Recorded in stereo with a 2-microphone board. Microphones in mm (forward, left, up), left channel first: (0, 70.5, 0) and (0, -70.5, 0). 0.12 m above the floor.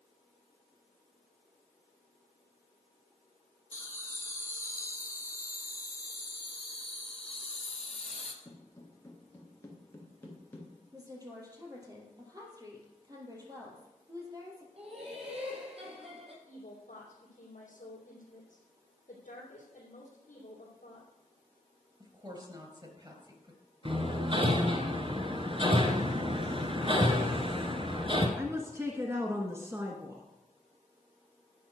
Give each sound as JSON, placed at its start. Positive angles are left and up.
{"t": 3.7, "sound": "laughter", "side_deg": 15, "distance_m": 4.5}
{"t": 8.4, "sound": "footsteps", "side_deg": 20, "distance_m": 2.5}
{"t": 10.9, "sound": "a woman speaking", "side_deg": -25, "distance_m": 3.0}
{"t": 14.8, "sound": "laughter", "side_deg": -45, "distance_m": 4.0}
{"t": 16.4, "sound": "a woman speaking", "side_deg": 65, "distance_m": 3.5}
{"t": 22.0, "sound": "a woman speaking", "side_deg": -30, "distance_m": 2.5}
{"t": 23.9, "sound": "hammering", "side_deg": -40, "distance_m": 1.5}
{"t": 28.4, "sound": "a woman speaking", "side_deg": -20, "distance_m": 1.3}